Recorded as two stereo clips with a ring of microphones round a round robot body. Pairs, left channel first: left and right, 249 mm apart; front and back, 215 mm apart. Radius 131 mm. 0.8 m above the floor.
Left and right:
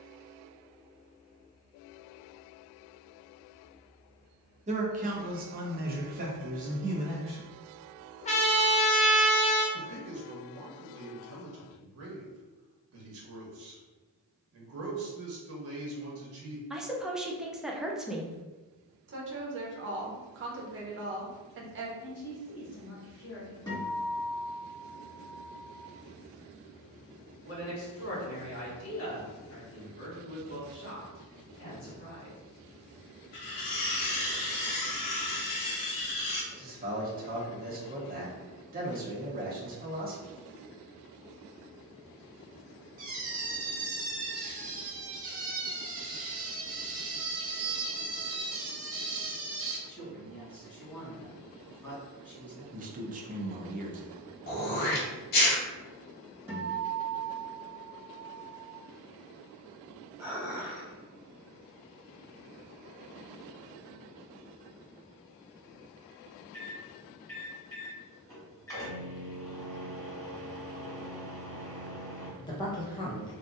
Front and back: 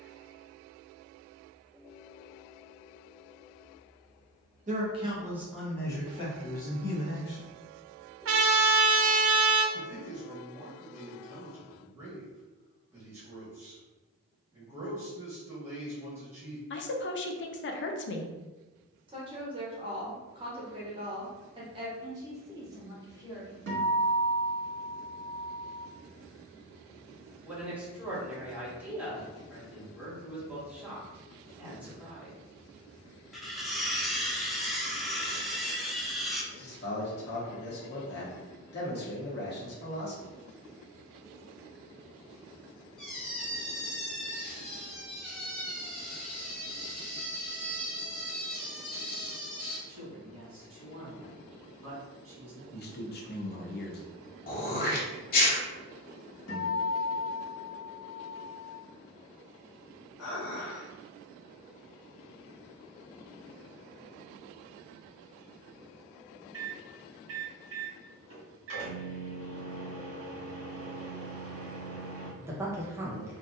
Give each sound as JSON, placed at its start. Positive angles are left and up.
{"t": 4.7, "sound": "a man speaking", "azimuth_deg": -140, "distance_m": 0.9}
{"t": 8.2, "sound": "a trumpet", "azimuth_deg": 155, "distance_m": 0.6}
{"t": 9.7, "sound": "a man speaking", "azimuth_deg": -100, "distance_m": 1.2}
{"t": 16.7, "sound": "a woman speaking", "azimuth_deg": 0, "distance_m": 0.5}
{"t": 19.1, "sound": "a woman speaking", "azimuth_deg": -115, "distance_m": 1.0}
{"t": 22.0, "sound": "a woman speaking", "azimuth_deg": 110, "distance_m": 1.9}
{"t": 23.7, "sound": "a guitar", "azimuth_deg": 165, "distance_m": 1.8}
{"t": 27.4, "sound": "a man speaking", "azimuth_deg": 100, "distance_m": 1.7}
{"t": 33.3, "sound": "cutlery clinking", "azimuth_deg": 90, "distance_m": 0.9}
{"t": 36.5, "sound": "a man speaking", "azimuth_deg": -40, "distance_m": 1.1}
{"t": 43.0, "sound": "a squeak", "azimuth_deg": -85, "distance_m": 0.6}
{"t": 49.9, "sound": "a man speaking", "azimuth_deg": 175, "distance_m": 1.5}
{"t": 52.7, "sound": "a man speaking", "azimuth_deg": -35, "distance_m": 0.6}
{"t": 54.5, "sound": "throat clearing", "azimuth_deg": 40, "distance_m": 0.9}
{"t": 56.5, "sound": "a guitar", "azimuth_deg": -10, "distance_m": 1.6}
{"t": 60.2, "sound": "dishes clattering", "azimuth_deg": -10, "distance_m": 1.2}
{"t": 66.5, "sound": "a microwave", "azimuth_deg": 165, "distance_m": 1.6}
{"t": 72.4, "sound": "a man speaking", "azimuth_deg": 125, "distance_m": 0.8}